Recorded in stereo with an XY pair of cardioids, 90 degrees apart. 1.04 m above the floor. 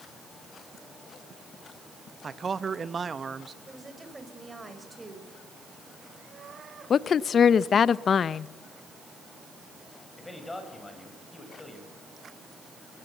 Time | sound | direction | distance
2.2 | a man speaking | 40° right | 1.0 m
3.7 | a woman speaking | 20° right | 4.5 m
6.9 | a woman speaking | 55° left | 0.5 m
10.2 | a man speaking | 15° left | 6.5 m